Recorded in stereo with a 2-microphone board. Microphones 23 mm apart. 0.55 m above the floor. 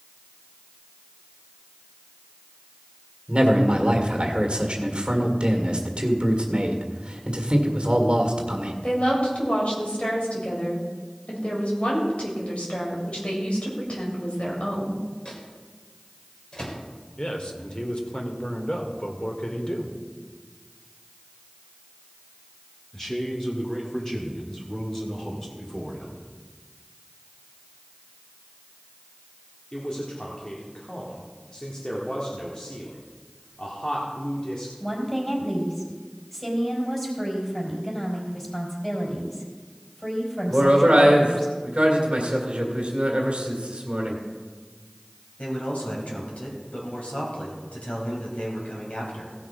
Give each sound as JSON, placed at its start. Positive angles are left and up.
{"t": 3.3, "sound": "a man speaking", "side_deg": -50, "distance_m": 1.9}
{"t": 8.8, "sound": "a woman speaking", "side_deg": 70, "distance_m": 3.0}
{"t": 15.2, "sound": "a microwave", "side_deg": 40, "distance_m": 2.0}
{"t": 17.2, "sound": "a man speaking", "side_deg": 40, "distance_m": 1.6}
{"t": 22.9, "sound": "a man speaking", "side_deg": 25, "distance_m": 1.8}
{"t": 29.7, "sound": "a man speaking", "side_deg": 40, "distance_m": 1.5}
{"t": 34.8, "sound": "a woman speaking", "side_deg": 15, "distance_m": 4.0}
{"t": 40.5, "sound": "a man speaking", "side_deg": -50, "distance_m": 2.0}
{"t": 45.4, "sound": "a man speaking", "side_deg": 70, "distance_m": 3.5}